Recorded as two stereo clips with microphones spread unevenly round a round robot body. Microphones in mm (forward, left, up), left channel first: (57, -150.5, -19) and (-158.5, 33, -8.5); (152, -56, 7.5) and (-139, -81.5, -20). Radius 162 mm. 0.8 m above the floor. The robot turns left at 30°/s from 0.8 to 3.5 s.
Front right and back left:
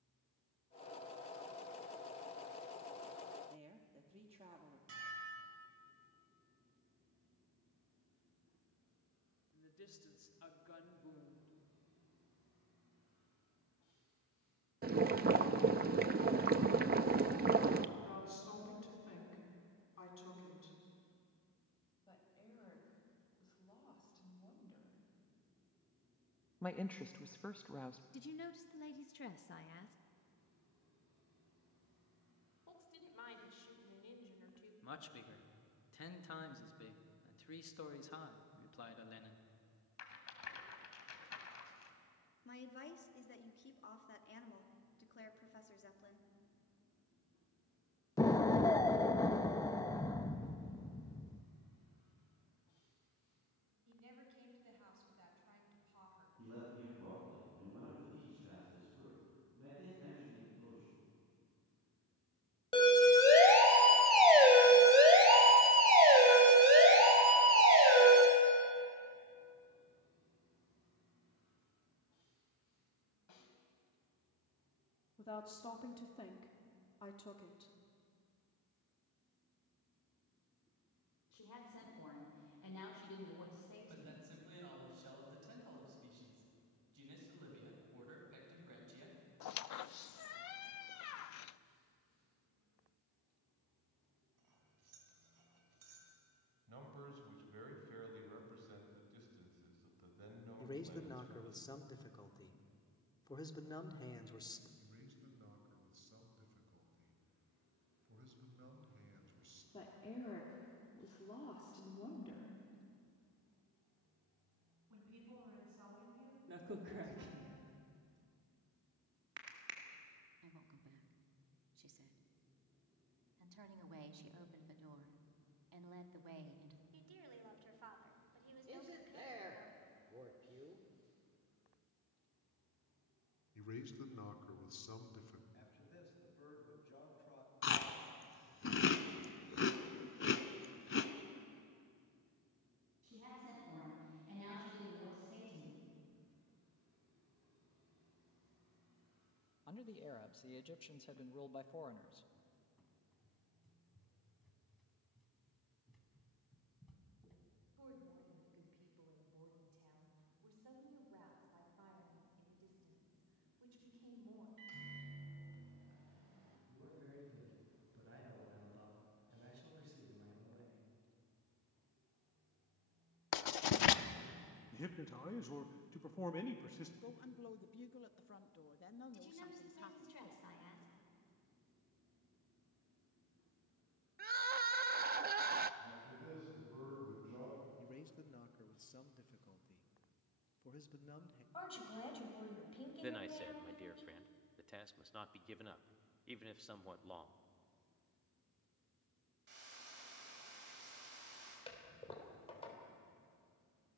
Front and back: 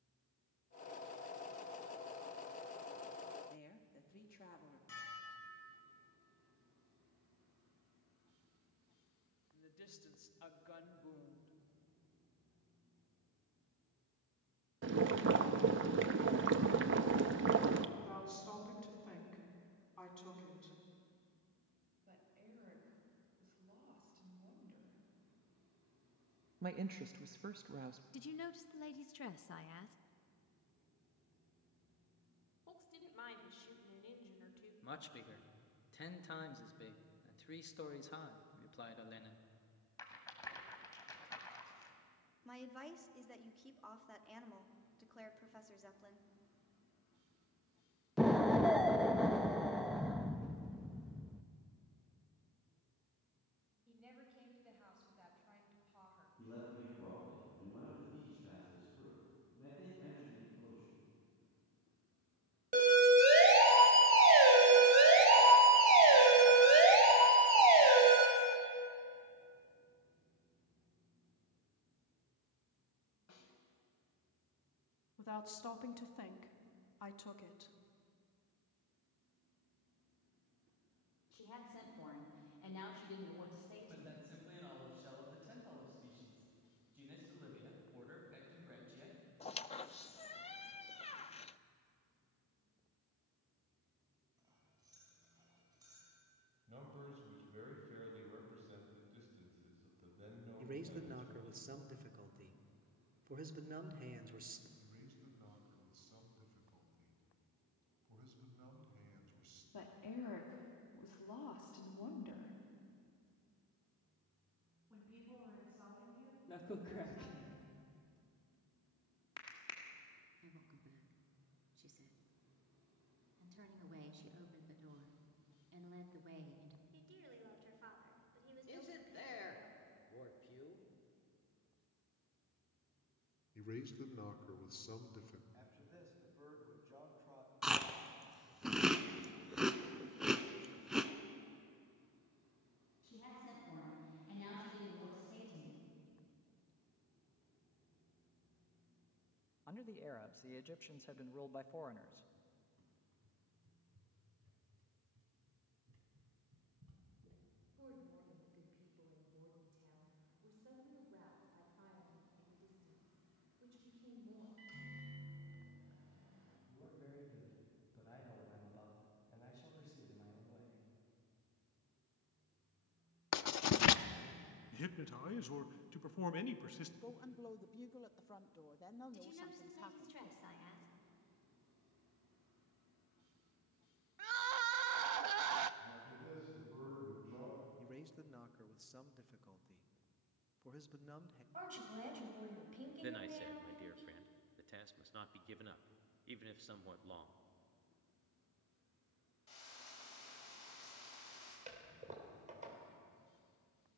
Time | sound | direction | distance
3.5 | a woman speaking | 70° left | 1.4 m
4.9 | dishes clattering | 85° left | 4 m
9.5 | a woman speaking | 5° left | 1.7 m
14.8 | boiling | 175° right | 0.7 m
18.0 | a woman speaking | 80° right | 7 m
22.1 | a woman speaking | 115° right | 5.5 m
26.6 | a woman speaking | 125° right | 0.6 m
28.1 | a woman speaking | 15° right | 0.6 m
32.7 | a woman speaking | 10° right | 2.5 m
34.8 | a man speaking | 40° right | 1.5 m
40.0 | a rattle | 75° right | 2.5 m
42.5 | a woman speaking | 85° right | 1.8 m
48.2 | an explosion | 100° right | 0.9 m
53.9 | a woman speaking | 95° left | 3.5 m
56.4 | a man speaking | 85° left | 9.5 m
62.7 | a siren | 115° right | 5 m
73.3 | a snare drum | 30° right | 4 m
75.2 | a woman speaking | 30° left | 1.3 m
81.3 | a woman speaking | straight ahead | 2.5 m
83.9 | a man speaking | 100° left | 4.5 m
89.4 | a squeak | 65° right | 0.6 m
94.4 | cutlery clinking | 105° left | 3.5 m
96.7 | a man speaking | 115° left | 3.5 m
100.6 | a man speaking | 115° right | 1.9 m
104.8 | a man speaking | 175° right | 3.5 m
109.7 | a woman speaking | 30° left | 1.6 m
114.9 | a woman speaking | 100° left | 6.5 m
116.5 | a crack | 85° left | 1.7 m
120.4 | a woman speaking | 130° left | 1.5 m
126.9 | a woman speaking | 125° left | 2 m
128.7 | a man speaking | 65° left | 1.7 m
133.6 | a man speaking | 55° right | 1.9 m
135.5 | a man speaking | 95° right | 5.5 m
137.6 | chewing | 85° right | 1.3 m
143.0 | a woman speaking | 70° left | 5.5 m
149.7 | a man speaking | 80° right | 0.7 m
152.3 | a cupboard door | 130° right | 4 m
157.8 | a woman speaking | 130° left | 2.5 m
164.6 | a microwave | 135° left | 4 m
166.7 | a man speaking | 85° left | 4 m
173.3 | writing | 35° right | 0.7 m
174.7 | a man speaking | 35° left | 0.8 m
177.0 | a woman speaking | 75° right | 1.1 m
179.1 | a woman speaking | 5° right | 3 m
184.2 | crying | 160° right | 0.8 m
185.8 | a man speaking | 155° left | 6.5 m
187.8 | a man speaking | 90° right | 1.1 m
191.5 | a woman speaking | 110° right | 5 m
193.0 | a man speaking | 130° right | 0.9 m
199.5 | frying | 80° left | 3 m
201.7 | a toilet flushing | 110° right | 3.5 m